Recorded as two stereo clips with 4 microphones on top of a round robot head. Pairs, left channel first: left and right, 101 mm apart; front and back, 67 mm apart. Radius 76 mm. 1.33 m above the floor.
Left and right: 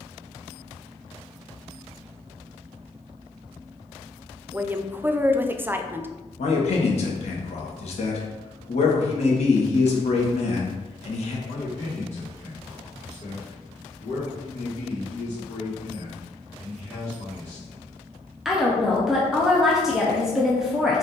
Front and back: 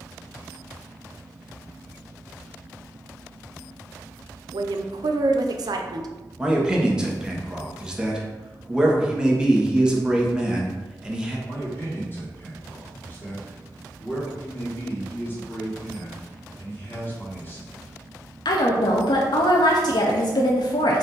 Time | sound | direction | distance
4.5 | a woman speaking | 160° right | 0.5 m
6.4 | a man speaking | 100° left | 1.2 m
11.5 | a man speaking | 60° left | 1.2 m
18.4 | a woman speaking | 5° right | 0.6 m